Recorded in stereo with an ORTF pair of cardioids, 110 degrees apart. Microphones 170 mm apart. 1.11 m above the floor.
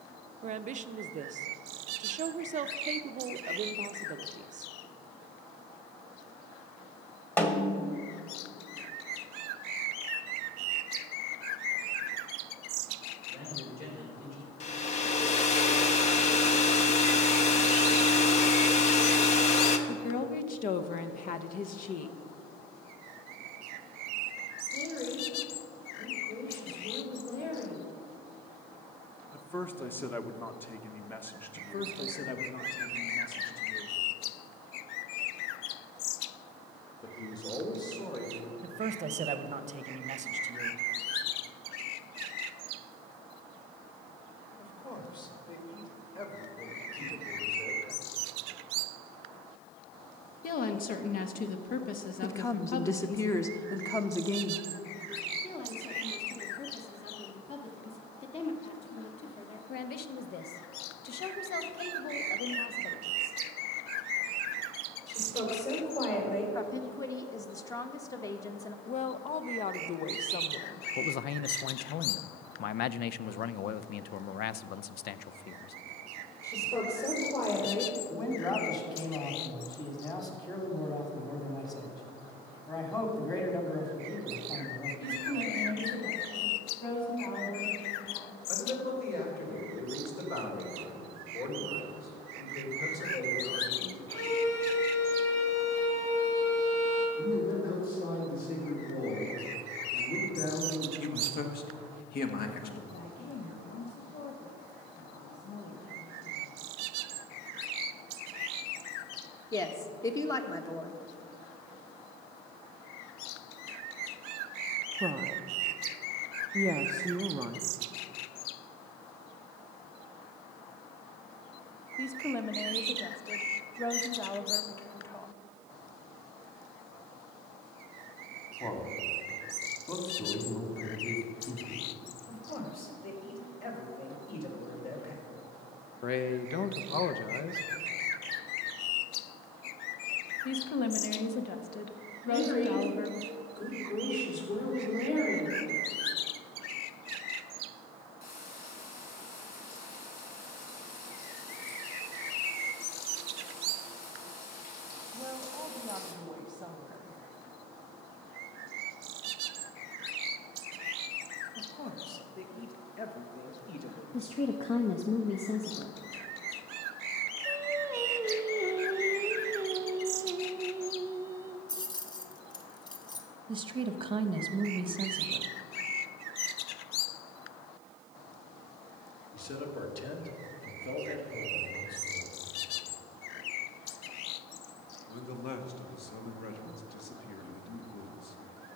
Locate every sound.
0.4 s a woman speaking: 45° right, 0.6 m
7.4 s a snare drum: 10° left, 1.6 m
13.3 s a man speaking: 65° left, 5 m
14.6 s a hair dryer: 40° left, 1.1 m
19.9 s a woman speaking: 55° left, 0.9 m
24.7 s a woman speaking: 60° left, 3.5 m
29.3 s a man speaking: 10° left, 1.0 m
31.5 s a man speaking: 55° left, 1.4 m
37.0 s a man speaking: 25° left, 1.7 m
38.6 s a man speaking: 45° right, 0.8 m
44.6 s a man speaking: 25° left, 2 m
50.4 s a woman speaking: 55° left, 1.1 m
52.2 s a woman speaking: 15° left, 1.1 m
55.4 s a woman speaking: 35° left, 1.8 m
59.7 s a woman speaking: 60° left, 1.0 m
65.1 s a woman speaking: 40° left, 4 m
66.5 s a woman speaking: 20° left, 1.2 m
68.8 s a woman speaking: 45° left, 0.8 m
71.0 s a man speaking: 65° left, 0.5 m
76.4 s a woman speaking: 20° left, 4.5 m
78.1 s a man speaking: 20° left, 2.5 m
85.0 s a woman speaking: 30° left, 4 m
88.5 s a man speaking: 60° left, 3.5 m
94.1 s a violin: 20° left, 3.5 m
97.2 s a man speaking: 55° left, 4 m
101.0 s a man speaking: 60° left, 1.6 m
102.9 s a woman speaking: 70° left, 1.5 m
109.5 s a woman speaking: 20° left, 1.2 m
115.0 s a woman speaking: 20° right, 0.5 m
122.0 s a woman speaking: 15° left, 1.0 m
128.6 s a man speaking: 20° left, 2.5 m
132.3 s a man speaking: 55° left, 3 m
136.0 s a man speaking: 60° left, 0.8 m
140.4 s a woman speaking: 65° left, 1.2 m
142.3 s a woman speaking: 45° left, 3.5 m
148.2 s frying: 55° left, 3 m
155.1 s a woman speaking: 5° right, 1.2 m
161.6 s a man speaking: 60° left, 1.7 m
164.1 s a woman speaking: 35° left, 0.9 m
167.4 s singing: 15° right, 0.7 m
171.7 s keys jangling: 25° left, 1.2 m
173.5 s a woman speaking: 30° right, 0.9 m
179.3 s a man speaking: 55° left, 2 m
185.1 s a man speaking: 65° left, 1.6 m